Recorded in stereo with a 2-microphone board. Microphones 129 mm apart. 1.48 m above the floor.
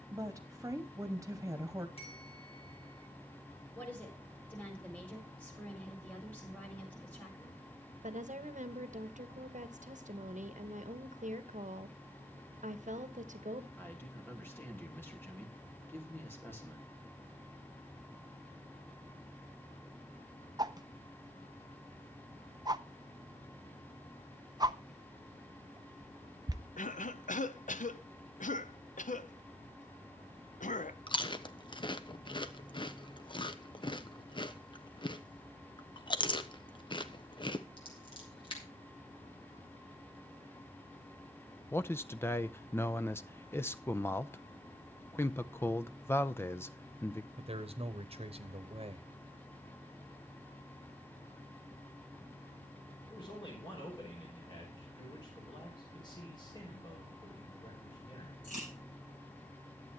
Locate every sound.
0.1 s a woman speaking: 20° right (ahead or behind), 0.9 m
2.0 s a bell: 50° left (ahead or behind), 6 m
3.7 s a woman speaking: 10° left (ahead or behind), 4 m
8.0 s a woman speaking: 70° right (ahead or behind), 1.1 m
13.8 s a man speaking: 15° left (ahead or behind), 2.5 m
20.6 s a whoosh: 30° right (ahead or behind), 0.6 m
26.8 s a cough: 75° left (ahead or behind), 0.6 m
31.1 s chewing: 35° left (ahead or behind), 0.8 m
37.8 s scissors: 40° left (ahead or behind), 4 m
41.7 s a man speaking: 20° left (ahead or behind), 0.5 m
47.4 s a man speaking: 50° right (ahead or behind), 0.8 m
53.1 s a man speaking: 35° left (ahead or behind), 5 m
58.4 s a crack: 90° left, 9.5 m